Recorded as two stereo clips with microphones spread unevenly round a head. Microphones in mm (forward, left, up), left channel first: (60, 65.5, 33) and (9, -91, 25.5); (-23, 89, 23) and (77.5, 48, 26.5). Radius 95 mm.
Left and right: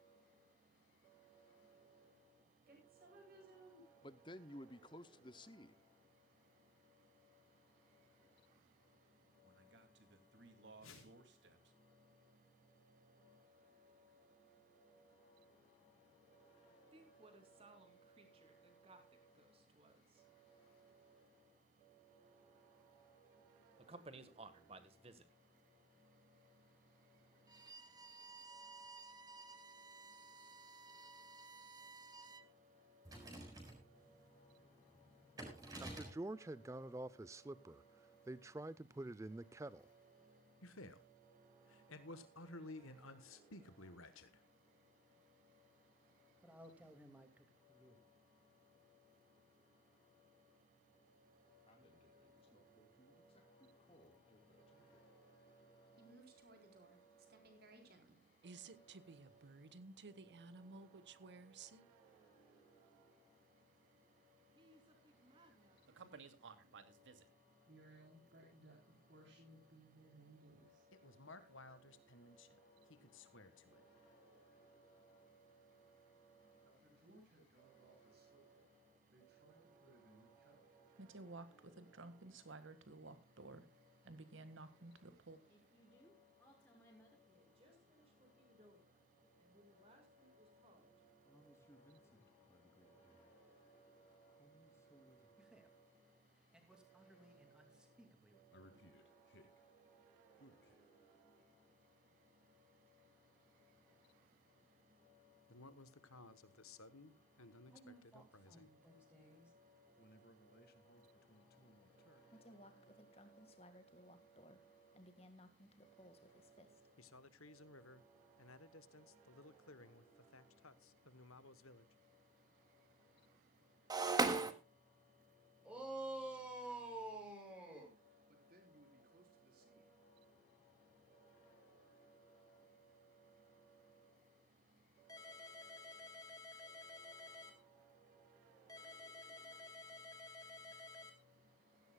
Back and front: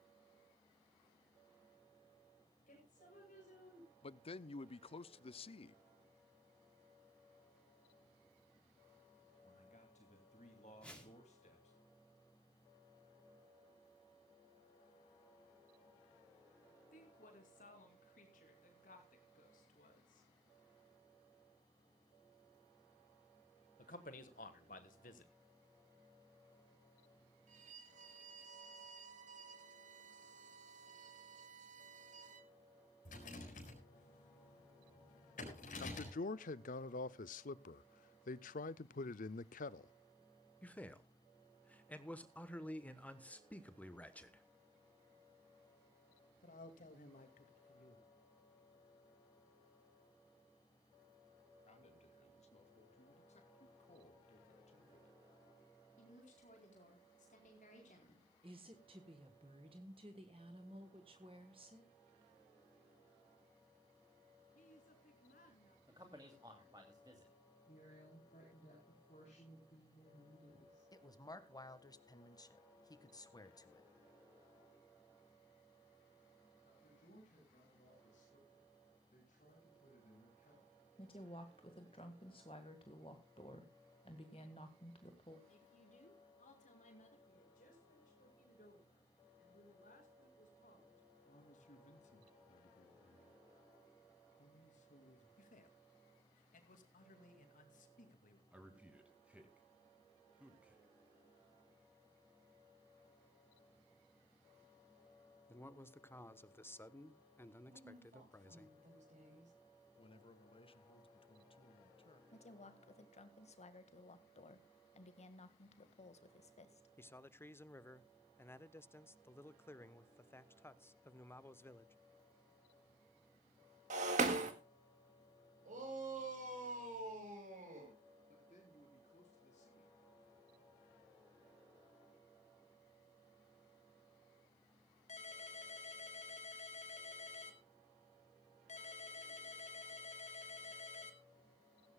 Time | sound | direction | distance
2.7 | a woman speaking | 155° right | 8.5 m
4.0 | a man speaking | 135° left | 0.5 m
9.4 | a man speaking | 145° right | 2.5 m
10.8 | a whoosh | 80° left | 4 m
16.9 | a woman speaking | 170° right | 3 m
23.8 | a man speaking | 170° right | 1.5 m
27.5 | a violin | 40° right | 1.3 m
33.0 | a rattle | straight behind | 4.5 m
35.8 | a man speaking | 175° left | 0.5 m
40.6 | a man speaking | 80° left | 1.2 m
46.4 | a man speaking | 170° left | 2 m
51.7 | a man speaking | 135° left | 3 m
56.0 | a woman speaking | 150° right | 4 m
58.4 | a woman speaking | 85° right | 1.4 m
64.5 | a woman speaking | 175° right | 3.5 m
65.9 | a man speaking | 95° right | 2.5 m
67.7 | a woman speaking | 145° right | 4 m
70.9 | a woman speaking | 100° left | 2.0 m
76.7 | a man speaking | 150° right | 9 m
81.0 | a woman speaking | 140° right | 1.9 m
85.5 | a woman speaking | 155° left | 4 m
87.3 | a woman speaking | 170° right | 5 m
91.2 | a man speaking | 150° left | 3 m
95.4 | a man speaking | 165° left | 2.5 m
98.5 | a man speaking | 55° left | 2.5 m
105.5 | a man speaking | 90° left | 1.2 m
107.7 | a woman speaking | 25° right | 8.5 m
110.0 | a man speaking | 115° left | 1.8 m
112.3 | a woman speaking | 135° left | 1.9 m
117.0 | a man speaking | 90° left | 1.0 m
123.9 | breaking glass | 40° right | 1.7 m
125.7 | a shout | 25° right | 7.5 m
128.3 | a man speaking | 155° right | 4.5 m
135.1 | a ringtone | 145° left | 2.5 m